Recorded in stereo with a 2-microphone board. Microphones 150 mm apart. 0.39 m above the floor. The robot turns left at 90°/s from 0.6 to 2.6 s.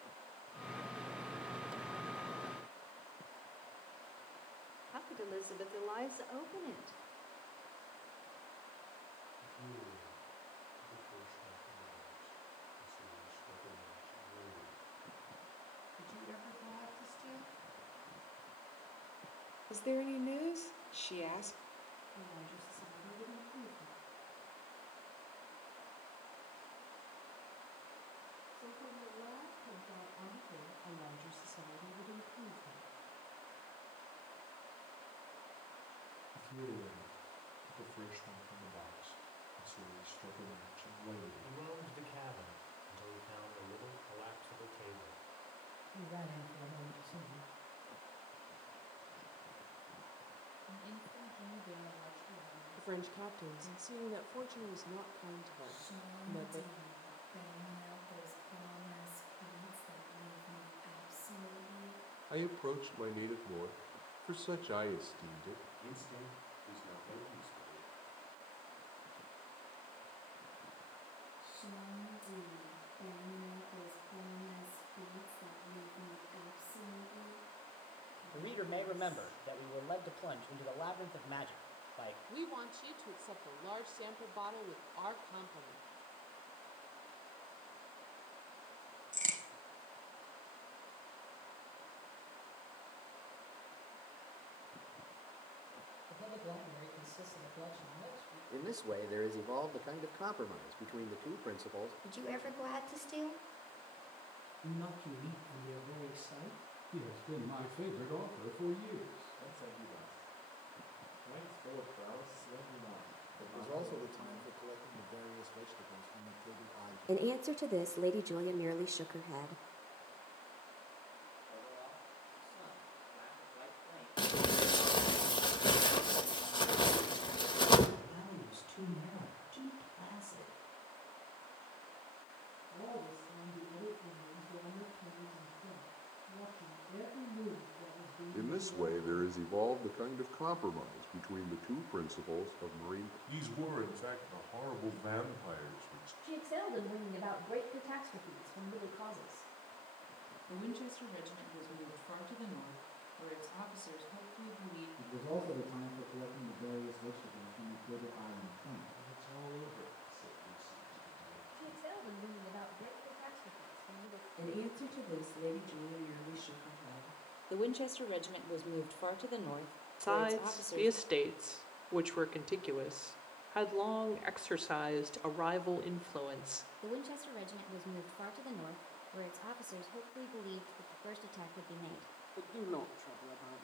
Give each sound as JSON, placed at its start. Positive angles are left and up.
{"t": 4.9, "sound": "a woman speaking", "side_deg": -10, "distance_m": 1.2}
{"t": 9.4, "sound": "a man speaking", "side_deg": 40, "distance_m": 8.0}
{"t": 16.0, "sound": "a woman speaking", "side_deg": 0, "distance_m": 4.0}
{"t": 19.7, "sound": "a woman speaking", "side_deg": 50, "distance_m": 1.2}
{"t": 22.1, "sound": "a woman speaking", "side_deg": 15, "distance_m": 5.0}
{"t": 28.6, "sound": "a woman speaking", "side_deg": -25, "distance_m": 4.5}
{"t": 30.8, "sound": "a woman speaking", "side_deg": -40, "distance_m": 2.0}
{"t": 36.4, "sound": "a man speaking", "side_deg": -10, "distance_m": 2.5}
{"t": 41.4, "sound": "a man speaking", "side_deg": -50, "distance_m": 2.5}
{"t": 45.9, "sound": "a man speaking", "side_deg": -35, "distance_m": 3.5}
{"t": 50.7, "sound": "a woman speaking", "side_deg": -30, "distance_m": 6.5}
{"t": 52.8, "sound": "a woman speaking", "side_deg": -30, "distance_m": 1.1}
{"t": 55.6, "sound": "a woman speaking", "side_deg": 0, "distance_m": 8.0}
{"t": 62.3, "sound": "a man speaking", "side_deg": -35, "distance_m": 1.1}
{"t": 65.8, "sound": "a man speaking", "side_deg": 35, "distance_m": 6.0}
{"t": 71.4, "sound": "a woman speaking", "side_deg": 60, "distance_m": 7.5}
{"t": 78.3, "sound": "a man speaking", "side_deg": 35, "distance_m": 1.2}
{"t": 82.3, "sound": "a woman speaking", "side_deg": -35, "distance_m": 1.1}
{"t": 89.1, "sound": "a crack", "side_deg": -60, "distance_m": 1.4}
{"t": 96.1, "sound": "a man speaking", "side_deg": -45, "distance_m": 6.5}
{"t": 98.5, "sound": "a man speaking", "side_deg": -25, "distance_m": 1.0}
{"t": 102.0, "sound": "a woman speaking", "side_deg": 0, "distance_m": 2.0}
{"t": 104.6, "sound": "a man speaking", "side_deg": -10, "distance_m": 4.0}
{"t": 106.9, "sound": "a man speaking", "side_deg": -35, "distance_m": 3.0}
{"t": 109.4, "sound": "a man speaking", "side_deg": 20, "distance_m": 5.5}
{"t": 113.4, "sound": "a man speaking", "side_deg": -30, "distance_m": 1.6}
{"t": 117.1, "sound": "a woman speaking", "side_deg": -20, "distance_m": 0.8}
{"t": 121.5, "sound": "a man speaking", "side_deg": 25, "distance_m": 6.5}
{"t": 124.2, "sound": "crumpling", "side_deg": 30, "distance_m": 1.0}
{"t": 128.0, "sound": "a man speaking", "side_deg": 45, "distance_m": 8.5}
{"t": 132.7, "sound": "a woman speaking", "side_deg": 65, "distance_m": 6.0}
{"t": 138.3, "sound": "a man speaking", "side_deg": -25, "distance_m": 1.0}
{"t": 143.3, "sound": "a man speaking", "side_deg": -35, "distance_m": 2.5}
{"t": 146.2, "sound": "a woman speaking", "side_deg": -45, "distance_m": 2.5}
{"t": 150.5, "sound": "a woman speaking", "side_deg": 35, "distance_m": 3.0}
{"t": 155.0, "sound": "a man speaking", "side_deg": 10, "distance_m": 4.0}
{"t": 159.0, "sound": "a man speaking", "side_deg": -10, "distance_m": 5.0}
{"t": 161.6, "sound": "a woman speaking", "side_deg": -60, "distance_m": 2.0}
{"t": 164.4, "sound": "a woman speaking", "side_deg": 25, "distance_m": 4.5}
{"t": 167.5, "sound": "a woman speaking", "side_deg": 40, "distance_m": 1.1}
{"t": 170.0, "sound": "a woman speaking", "side_deg": -5, "distance_m": 1.0}
{"t": 176.8, "sound": "a woman speaking", "side_deg": -30, "distance_m": 1.3}
{"t": 182.4, "sound": "a man speaking", "side_deg": 20, "distance_m": 1.2}